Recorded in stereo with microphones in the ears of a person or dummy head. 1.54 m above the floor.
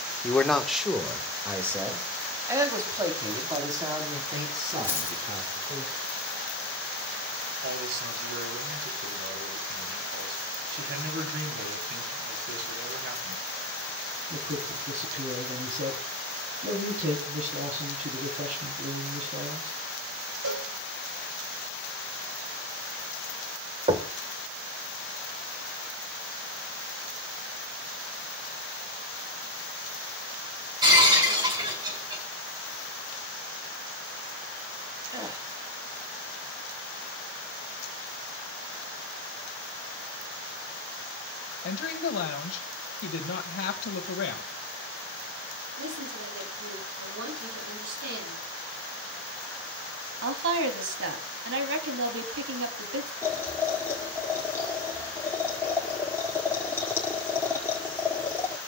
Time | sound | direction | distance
0.2 | a man speaking | 10° left (ahead or behind) | 1.0 m
4.8 | a dropped coin | 10° right (ahead or behind) | 1.4 m
7.6 | a man speaking | 60° right (ahead or behind) | 3.5 m
14.3 | a man speaking | 40° right (ahead or behind) | 3 m
20.4 | a cowbell | 70° right (ahead or behind) | 8 m
23.9 | knocking | 30° right (ahead or behind) | 1.4 m
30.8 | breaking glass | 20° right (ahead or behind) | 4.5 m
35.1 | a gasp | 20° right (ahead or behind) | 2.5 m
41.6 | a woman speaking | 55° left (ahead or behind) | 1.7 m
45.8 | a woman speaking | 90° right | 7 m
50.2 | a woman speaking | 65° right (ahead or behind) | 3 m
53.2 | boiling | 10° left (ahead or behind) | 1.9 m